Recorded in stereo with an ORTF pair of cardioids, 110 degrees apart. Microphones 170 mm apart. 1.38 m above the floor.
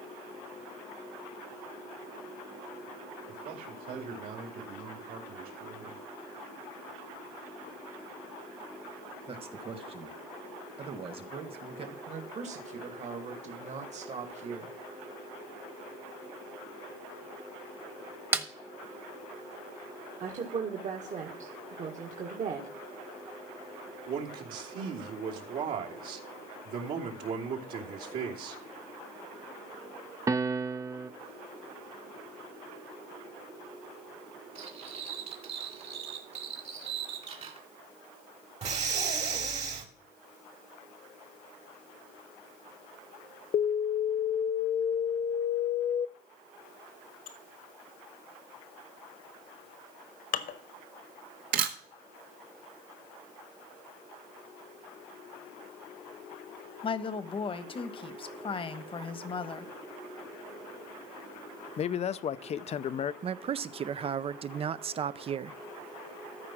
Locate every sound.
3.3 s a man speaking: 65° right, 3.5 m
9.3 s a man speaking: 35° right, 1.7 m
12.1 s a man speaking: 45° right, 1.9 m
18.3 s a snare drum: 10° right, 1.3 m
20.2 s a woman speaking: 50° right, 1.8 m
24.1 s a man speaking: 70° right, 3 m
30.3 s a piano: 20° right, 0.6 m
34.5 s cutlery clinking: 40° right, 2.5 m
38.6 s breathing: 45° right, 2 m
43.5 s an alarm: 55° left, 1.2 m
47.3 s dishes clattering: 70° left, 1.5 m
51.5 s a camera shutter: 70° right, 1.4 m
56.8 s a woman speaking: 35° left, 1.1 m
61.8 s a man speaking: 40° left, 0.6 m
63.2 s a man speaking: 35° right, 0.6 m